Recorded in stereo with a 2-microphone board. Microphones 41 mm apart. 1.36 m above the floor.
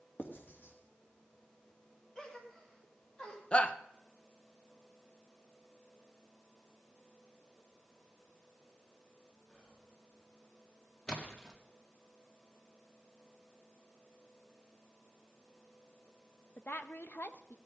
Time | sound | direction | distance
0.2 | writing | 55° left (ahead or behind) | 1.9 m
2.1 | a gasp | 20° left (ahead or behind) | 2 m
3.5 | a shout | 25° left (ahead or behind) | 0.8 m
9.5 | whispering | 30° left (ahead or behind) | 8 m
11.1 | a splash | 20° left (ahead or behind) | 2 m
16.6 | a woman speaking | 45° left (ahead or behind) | 0.9 m